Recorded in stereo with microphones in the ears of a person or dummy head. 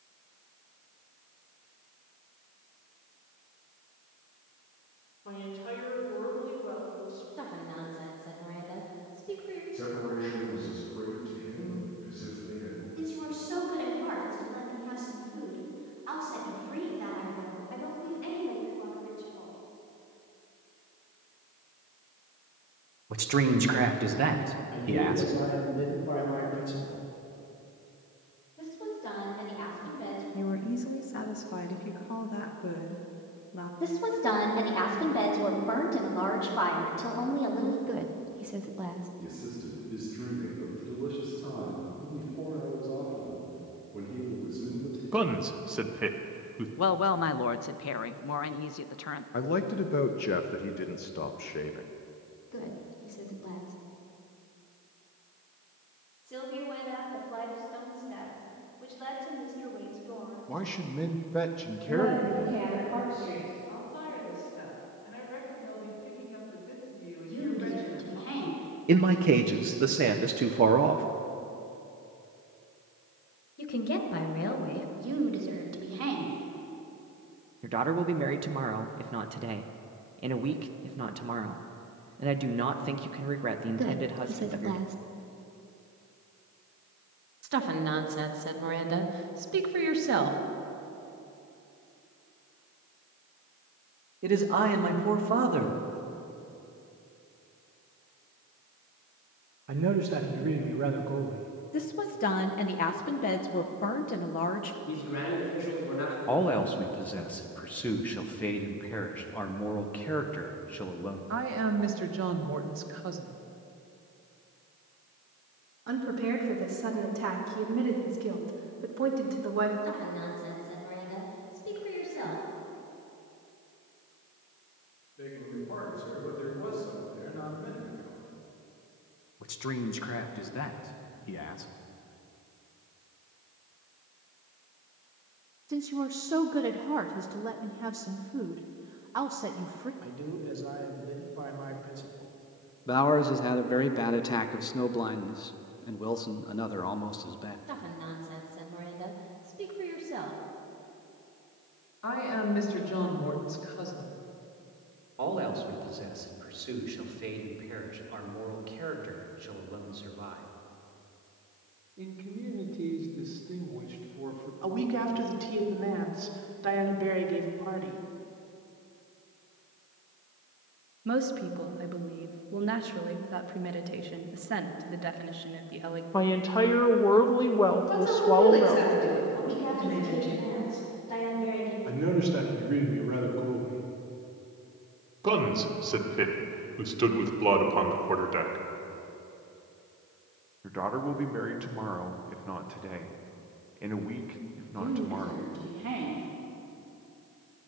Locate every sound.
5.2 s a woman speaking: 45° left (ahead or behind), 4 m
7.4 s a woman speaking: 5° left (ahead or behind), 1.7 m
9.7 s a man speaking: 5° left (ahead or behind), 5 m
12.9 s a woman speaking: 40° right (ahead or behind), 4.5 m
17.7 s a woman speaking: 55° left (ahead or behind), 3 m
23.1 s a man speaking: 50° right (ahead or behind), 1.1 m
24.7 s a man speaking: 40° left (ahead or behind), 3 m
28.6 s a woman speaking: 20° left (ahead or behind), 4.5 m
30.3 s a woman speaking: 55° left (ahead or behind), 1.3 m
33.8 s a woman speaking: 15° left (ahead or behind), 1.9 m
37.9 s a woman speaking: 5° right (ahead or behind), 0.9 m
39.2 s a man speaking: 5° right (ahead or behind), 3 m
45.1 s a man speaking: 5° right (ahead or behind), 0.6 m
46.8 s a woman speaking: 70° left (ahead or behind), 0.5 m
49.3 s a man speaking: 50° left (ahead or behind), 0.6 m
52.5 s a woman speaking: 85° left, 2 m
56.2 s a woman speaking: 10° left (ahead or behind), 4 m
60.5 s a man speaking: centre (ahead or behind), 0.5 m
61.9 s a woman speaking: 25° right (ahead or behind), 2.5 m
63.7 s a woman speaking: 60° left (ahead or behind), 3 m
67.2 s a woman speaking: 80° left, 4 m
68.9 s a man speaking: 40° right (ahead or behind), 0.5 m
73.6 s a woman speaking: 50° left (ahead or behind), 1.3 m
75.0 s a woman speaking: 80° right, 1.9 m
77.6 s a man speaking: 25° right (ahead or behind), 0.5 m
83.8 s a woman speaking: 55° right (ahead or behind), 0.9 m
87.4 s a woman speaking: 55° right (ahead or behind), 1.2 m
94.2 s a man speaking: 40° right (ahead or behind), 1.1 m
99.7 s a man speaking: 55° right (ahead or behind), 0.9 m
101.7 s a woman speaking: 45° left (ahead or behind), 0.8 m
104.9 s a man speaking: 80° left, 3 m
106.3 s a man speaking: 10° left (ahead or behind), 0.9 m
111.3 s a woman speaking: 65° right (ahead or behind), 1.2 m
115.9 s a woman speaking: 50° right (ahead or behind), 2 m
119.8 s a woman speaking: 85° left, 4.5 m
125.2 s a man speaking: 50° left (ahead or behind), 3.5 m
129.4 s a man speaking: 65° left (ahead or behind), 0.8 m
135.7 s a woman speaking: 20° right (ahead or behind), 0.5 m
140.0 s a man speaking: 75° right (ahead or behind), 1.9 m
142.9 s a man speaking: 20° left (ahead or behind), 0.5 m
147.7 s a woman speaking: 30° right (ahead or behind), 1.3 m
152.0 s a woman speaking: 85° left, 1.9 m
155.2 s a man speaking: 50° right (ahead or behind), 1.8 m
162.0 s a man speaking: 40° right (ahead or behind), 1.2 m
164.6 s a woman speaking: 65° right (ahead or behind), 1.7 m
171.1 s a woman speaking: 55° right (ahead or behind), 1.0 m
176.1 s a woman speaking: 15° left (ahead or behind), 0.7 m
177.9 s a woman speaking: 40° left (ahead or behind), 5.5 m
179.3 s a woman speaking: 25° left (ahead or behind), 5 m
181.8 s a man speaking: 50° right (ahead or behind), 2.5 m
185.2 s a man speaking: 25° right (ahead or behind), 1.2 m
190.6 s a man speaking: 5° right (ahead or behind), 0.7 m
194.7 s a woman speaking: 50° right (ahead or behind), 2 m